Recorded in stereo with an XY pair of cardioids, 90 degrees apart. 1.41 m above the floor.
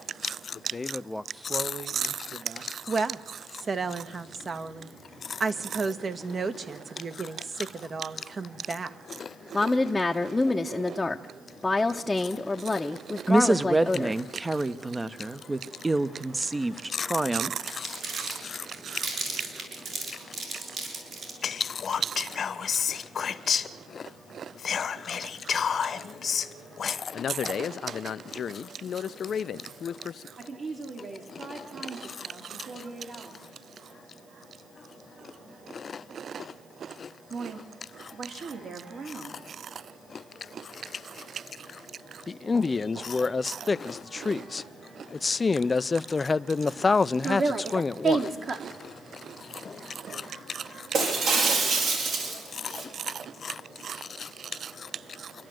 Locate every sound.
0.5 s a man speaking: 45° left, 1.0 m; by 2.8 s 65° right, 1.8 m
2.9 s a woman speaking: 35° right, 1.3 m
9.5 s a woman speaking: 25° left, 0.9 m
13.3 s a woman speaking: 15° right, 0.9 m
17.7 s crumpling: 60° right, 7.5 m
21.4 s whispering: 55° left, 1.1 m
27.1 s a man speaking: 65° left, 0.6 m
30.4 s a woman speaking: 45° right, 3 m
37.3 s a woman speaking: 55° right, 3 m
42.3 s a man speaking: 35° left, 0.5 m
47.2 s a woman speaking: 45° right, 2.5 m
50.9 s breaking glass: 65° right, 5 m